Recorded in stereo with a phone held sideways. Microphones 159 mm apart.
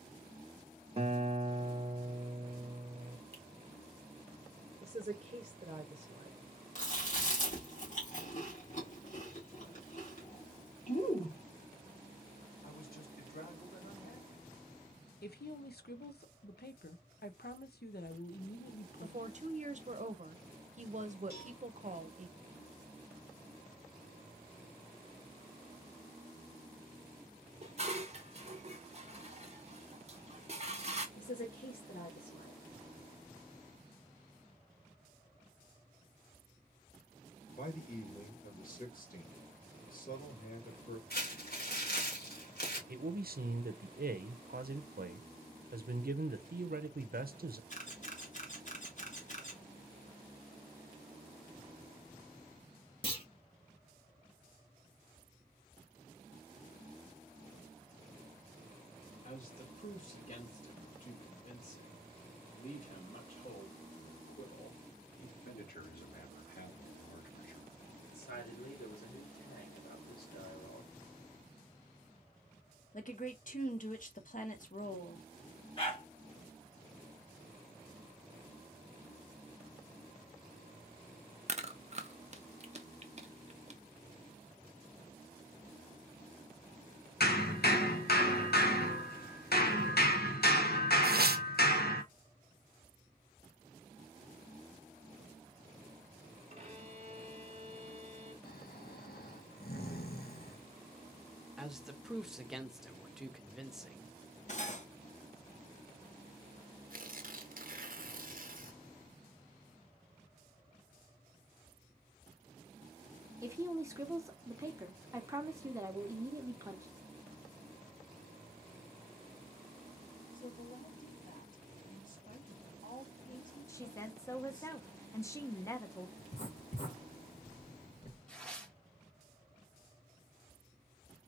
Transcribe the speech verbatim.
This is a case that I dislike. Ooh. I was just bedraggled in her head. If he only scribbles the paper, I promise you that I will immediately... Before two years were over, he was what people call a... This is a case that I dislike. By the evening of the sixteenth, a subtle hand of purpose. It will be seen that the A positive play has been given the theoretically best design. As the proofs against him are too convincing, leave him much hope for all. Expenditure is a matter of habit and architecture. Decidedly, there was a new tag about this dialogue. Like a great tune to which the planets roll. As the proofs against him were too convincing. If he only scribbles the paper, I promise you that I will immediately punch him. So the lad did that, in spite of all painting. She said so herself, and she never told me.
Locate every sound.
1.0 s a guitar: 40° right (ahead or behind), 0.7 m
3.3 s a finger snap: 85° left, 3 m
4.8 s a woman speaking: 40° right (ahead or behind), 0.7 m
6.8 s chewing: 50° left (ahead or behind), 2.5 m
12.6 s a man speaking: 75° left (ahead or behind), 3 m
15.2 s a woman speaking: 85° left, 0.6 m
19.0 s a woman speaking: 50° right (ahead or behind), 0.7 m
21.3 s a cowbell: 80° left, 2 m
27.6 s dishes clattering: 45° right (ahead or behind), 0.8 m
31.2 s a woman speaking: 80° left, 1.7 m
37.5 s a man speaking: 60° left (ahead or behind), 1.5 m
41.1 s crumpling: 85° left, 2.5 m
42.9 s a man speaking: 70° right (ahead or behind), 0.6 m
47.7 s a camera shutter: 50° left (ahead or behind), 1.1 m
53.0 s a clunk: 35° left (ahead or behind), 1.8 m
59.2 s a man speaking: 45° left (ahead or behind), 2.5 m
65.5 s a man speaking: 80° left, 1.7 m
68.1 s a man speaking: 85° left, 2 m
72.9 s a woman speaking: 55° left (ahead or behind), 1.1 m
75.8 s a dog barking: 35° left (ahead or behind), 2 m
81.5 s chewing: 45° right (ahead or behind), 0.6 m
87.2 s hammering: 80° left, 0.9 m
91.0 s tearing paper: 75° right (ahead or behind), 0.6 m
96.5 s a violin: 45° right (ahead or behind), 1.4 m
98.4 s snoring: 75° left (ahead or behind), 1.0 m
101.6 s a man speaking: 5° right (ahead or behind), 0.8 m
104.5 s cutlery clinking: 50° left (ahead or behind), 0.7 m
106.9 s tearing paper: 60° right (ahead or behind), 0.7 m
113.4 s a woman speaking: 20° right (ahead or behind), 1.0 m
120.3 s a woman speaking: 55° left (ahead or behind), 1.7 m
123.7 s a woman speaking: 20° left (ahead or behind), 0.6 m
126.2 s writing: 45° left (ahead or behind), 1.4 m
128.3 s tearing paper: 5° left (ahead or behind), 0.9 m